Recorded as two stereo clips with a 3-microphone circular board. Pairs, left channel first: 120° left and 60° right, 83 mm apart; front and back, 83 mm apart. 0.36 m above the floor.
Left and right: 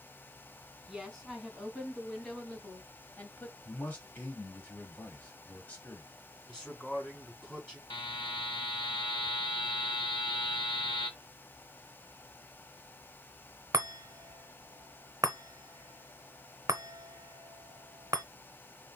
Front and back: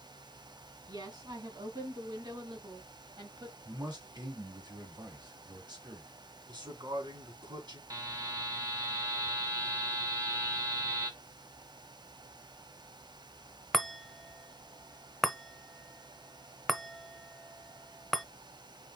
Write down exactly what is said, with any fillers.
Yes, I have opened the window a little and put... You must aid me with your advice, your experience. Disregarding the clutching...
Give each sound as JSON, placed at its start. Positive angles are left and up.
{"t": 0.9, "sound": "a woman speaking", "azimuth_deg": -150, "distance_m": 3.0}
{"t": 3.6, "sound": "a man speaking", "azimuth_deg": -170, "distance_m": 2.0}
{"t": 6.5, "sound": "a man speaking", "azimuth_deg": -155, "distance_m": 3.5}
{"t": 7.9, "sound": "a buzzer", "azimuth_deg": 135, "distance_m": 1.4}
{"t": 13.7, "sound": "a chime", "azimuth_deg": -90, "distance_m": 0.7}